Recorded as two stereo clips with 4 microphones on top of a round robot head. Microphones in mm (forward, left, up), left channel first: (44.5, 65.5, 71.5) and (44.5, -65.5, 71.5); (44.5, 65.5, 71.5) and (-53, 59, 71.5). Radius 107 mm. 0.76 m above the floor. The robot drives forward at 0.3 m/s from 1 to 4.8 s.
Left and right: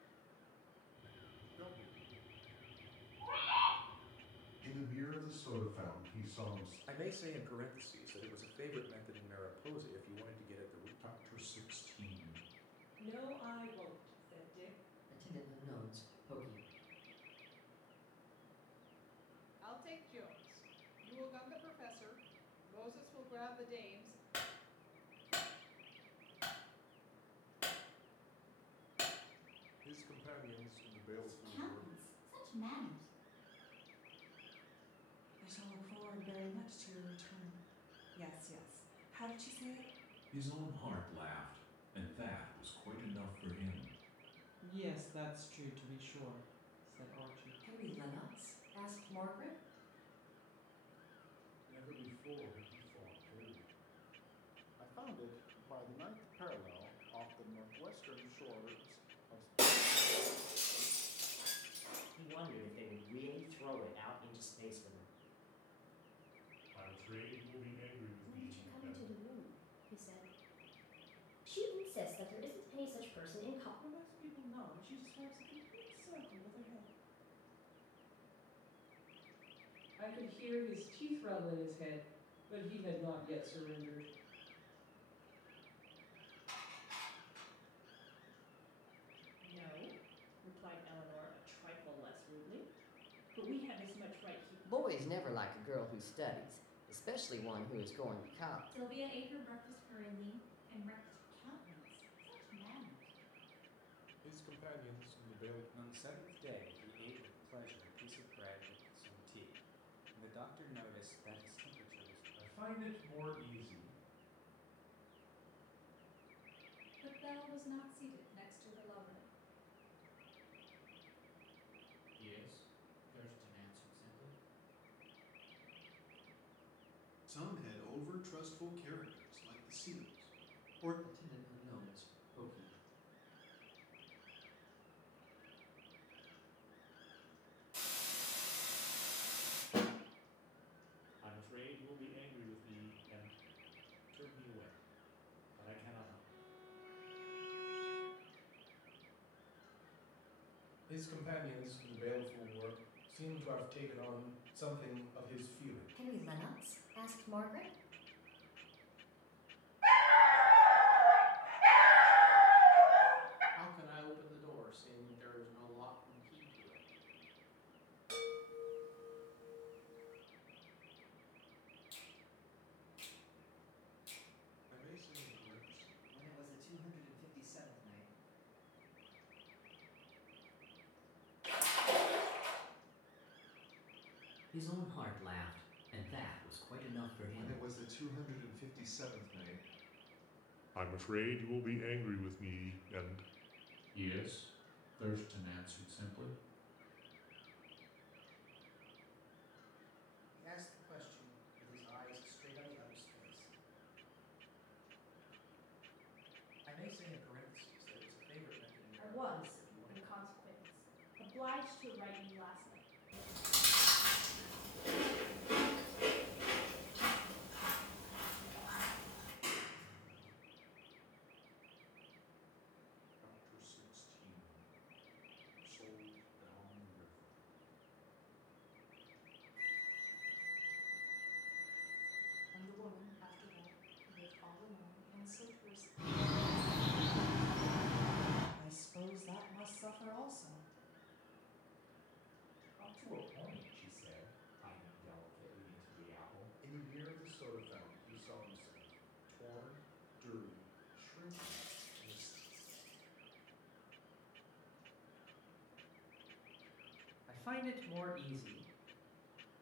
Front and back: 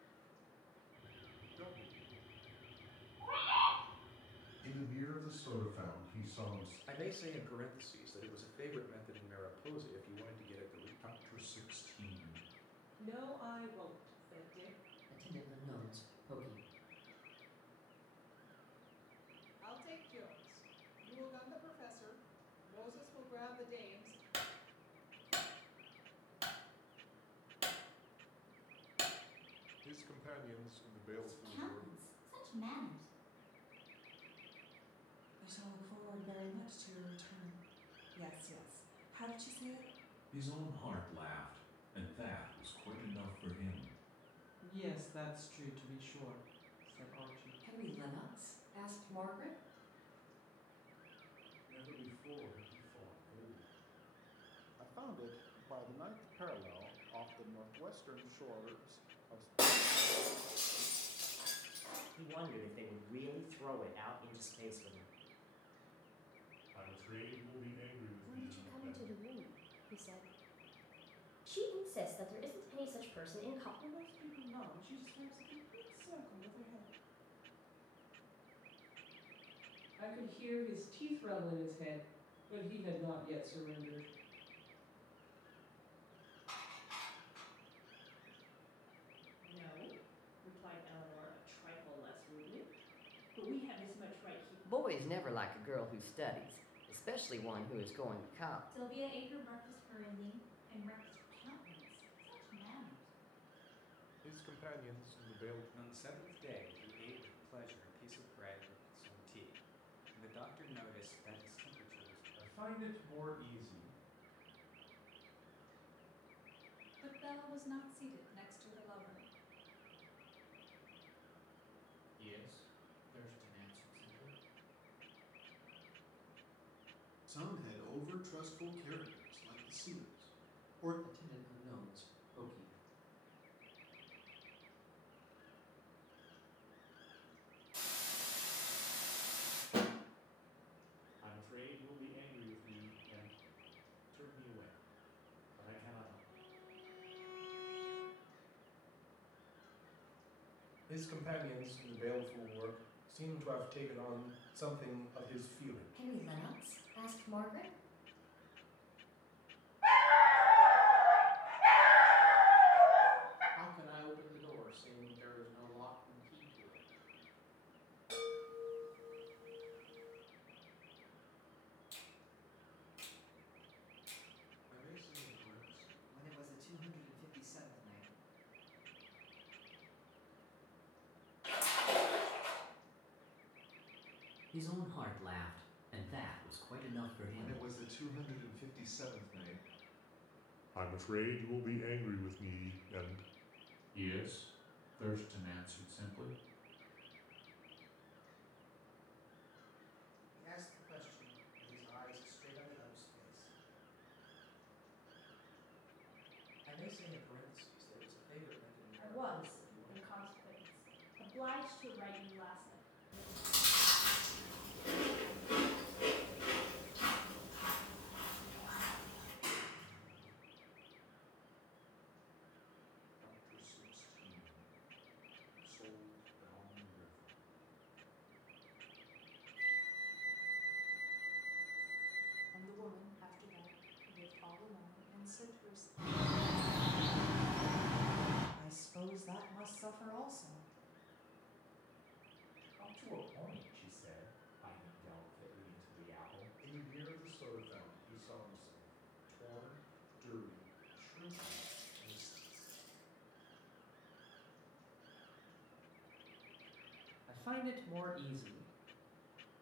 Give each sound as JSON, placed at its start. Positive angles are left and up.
{"t": 1.6, "sound": "a man speaking", "azimuth_deg": -135, "distance_m": 0.6}
{"t": 3.2, "sound": "a bird", "azimuth_deg": 150, "distance_m": 1.5}
{"t": 4.6, "sound": "a man speaking", "azimuth_deg": -175, "distance_m": 1.9}
{"t": 6.9, "sound": "a man speaking", "azimuth_deg": -50, "distance_m": 0.7}
{"t": 11.0, "sound": "a man speaking", "azimuth_deg": -105, "distance_m": 1.1}
{"t": 13.0, "sound": "a woman speaking", "azimuth_deg": 135, "distance_m": 0.8}
{"t": 15.1, "sound": "a man speaking", "azimuth_deg": 165, "distance_m": 1.4}
{"t": 19.6, "sound": "a woman speaking", "azimuth_deg": -20, "distance_m": 0.8}
{"t": 24.3, "sound": "a clunk", "azimuth_deg": 170, "distance_m": 0.8}
{"t": 29.9, "sound": "a man speaking", "azimuth_deg": 110, "distance_m": 0.7}
{"t": 31.2, "sound": "a woman speaking", "azimuth_deg": 160, "distance_m": 2.0}
{"t": 35.4, "sound": "a woman speaking", "azimuth_deg": -175, "distance_m": 0.9}
{"t": 40.3, "sound": "a man speaking", "azimuth_deg": -85, "distance_m": 1.2}
{"t": 44.6, "sound": "a woman speaking", "azimuth_deg": -80, "distance_m": 0.6}
{"t": 47.6, "sound": "a woman speaking", "azimuth_deg": 160, "distance_m": 1.6}
{"t": 51.7, "sound": "a man speaking", "azimuth_deg": -120, "distance_m": 1.1}
{"t": 54.8, "sound": "a man speaking", "azimuth_deg": 145, "distance_m": 0.6}
{"t": 59.6, "sound": "breaking glass", "azimuth_deg": -100, "distance_m": 0.5}
{"t": 62.2, "sound": "a man speaking", "azimuth_deg": 130, "distance_m": 0.9}
{"t": 66.7, "sound": "a man speaking", "azimuth_deg": 155, "distance_m": 2.0}
{"t": 68.3, "sound": "a woman speaking", "azimuth_deg": 100, "distance_m": 0.6}
{"t": 71.5, "sound": "a woman speaking", "azimuth_deg": 100, "distance_m": 0.8}
{"t": 73.8, "sound": "a woman speaking", "azimuth_deg": 165, "distance_m": 1.7}
{"t": 80.0, "sound": "a woman speaking", "azimuth_deg": 180, "distance_m": 1.9}
{"t": 86.5, "sound": "dishes clattering", "azimuth_deg": -90, "distance_m": 1.7}
{"t": 89.4, "sound": "a woman speaking", "azimuth_deg": -70, "distance_m": 0.8}
{"t": 94.7, "sound": "a woman speaking", "azimuth_deg": 65, "distance_m": 0.6}
{"t": 98.7, "sound": "a woman speaking", "azimuth_deg": -80, "distance_m": 2.0}
{"t": 101.0, "sound": "a woman speaking", "azimuth_deg": 175, "distance_m": 2.0}
{"t": 104.2, "sound": "a man speaking", "azimuth_deg": 75, "distance_m": 0.5}
{"t": 105.7, "sound": "a man speaking", "azimuth_deg": -75, "distance_m": 0.7}
{"t": 112.4, "sound": "a man speaking", "azimuth_deg": -165, "distance_m": 1.2}
{"t": 117.0, "sound": "a woman speaking", "azimuth_deg": 125, "distance_m": 1.4}
{"t": 122.2, "sound": "a man speaking", "azimuth_deg": 130, "distance_m": 2.0}
{"t": 127.3, "sound": "a man speaking", "azimuth_deg": 170, "distance_m": 1.2}
{"t": 131.0, "sound": "a man speaking", "azimuth_deg": 150, "distance_m": 2.5}
{"t": 137.7, "sound": "a hiss", "azimuth_deg": -145, "distance_m": 1.2}
{"t": 139.7, "sound": "a thud", "azimuth_deg": 160, "distance_m": 0.8}
{"t": 141.2, "sound": "a man speaking", "azimuth_deg": -130, "distance_m": 1.1}
{"t": 146.3, "sound": "a violin", "azimuth_deg": -75, "distance_m": 1.2}
{"t": 150.9, "sound": "a man speaking", "azimuth_deg": 130, "distance_m": 1.3}
{"t": 155.9, "sound": "a woman speaking", "azimuth_deg": -30, "distance_m": 1.2}
{"t": 159.8, "sound": "a dog barking", "azimuth_deg": -80, "distance_m": 0.7}
{"t": 163.6, "sound": "a man speaking", "azimuth_deg": 180, "distance_m": 1.2}
{"t": 168.1, "sound": "a chime", "azimuth_deg": -75, "distance_m": 1.6}
{"t": 171.9, "sound": "a finger snap", "azimuth_deg": 130, "distance_m": 1.4}
{"t": 174.7, "sound": "a man speaking", "azimuth_deg": -65, "distance_m": 1.0}
{"t": 176.1, "sound": "a man speaking", "azimuth_deg": 110, "distance_m": 1.3}
{"t": 181.4, "sound": "a splash", "azimuth_deg": -65, "distance_m": 1.3}
{"t": 184.5, "sound": "a man speaking", "azimuth_deg": 145, "distance_m": 0.9}
{"t": 187.3, "sound": "a man speaking", "azimuth_deg": -65, "distance_m": 1.1}
{"t": 190.8, "sound": "a man speaking", "azimuth_deg": 10, "distance_m": 0.5}
{"t": 193.9, "sound": "a man speaking", "azimuth_deg": -120, "distance_m": 1.2}
{"t": 200.3, "sound": "a man speaking", "azimuth_deg": -50, "distance_m": 1.3}
{"t": 206.7, "sound": "a man speaking", "azimuth_deg": -15, "distance_m": 1.2}
{"t": 209.0, "sound": "a woman speaking", "azimuth_deg": -95, "distance_m": 0.8}
{"t": 213.1, "sound": "chewing", "azimuth_deg": -50, "distance_m": 1.4}
{"t": 219.4, "sound": "a clap", "azimuth_deg": -135, "distance_m": 1.3}
{"t": 223.2, "sound": "a man speaking", "azimuth_deg": -150, "distance_m": 1.4}
{"t": 229.6, "sound": "a flute", "azimuth_deg": -75, "distance_m": 2.0}
{"t": 232.5, "sound": "a woman speaking", "azimuth_deg": 145, "distance_m": 1.1}
{"t": 236.0, "sound": "a bird", "azimuth_deg": 125, "distance_m": 2.5}
{"t": 238.6, "sound": "a woman speaking", "azimuth_deg": 70, "distance_m": 0.8}
{"t": 242.8, "sound": "a man speaking", "azimuth_deg": 170, "distance_m": 1.9}
{"t": 246.6, "sound": "a man speaking", "azimuth_deg": -50, "distance_m": 1.3}
{"t": 251.3, "sound": "a crack", "azimuth_deg": 155, "distance_m": 1.0}
{"t": 257.3, "sound": "a man speaking", "azimuth_deg": 175, "distance_m": 0.8}